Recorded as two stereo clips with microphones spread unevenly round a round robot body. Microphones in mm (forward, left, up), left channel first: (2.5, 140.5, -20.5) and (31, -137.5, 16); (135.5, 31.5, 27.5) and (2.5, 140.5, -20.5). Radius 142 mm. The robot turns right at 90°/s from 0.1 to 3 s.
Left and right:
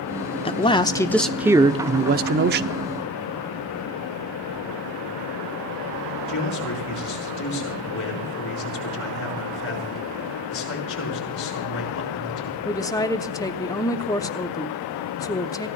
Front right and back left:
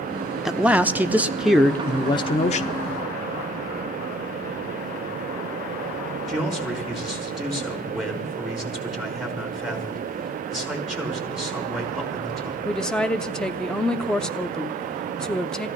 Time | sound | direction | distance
0.5 | a man speaking | 95° left | 0.7 m
6.3 | a man speaking | 55° left | 6 m
12.7 | a woman speaking | 90° left | 0.9 m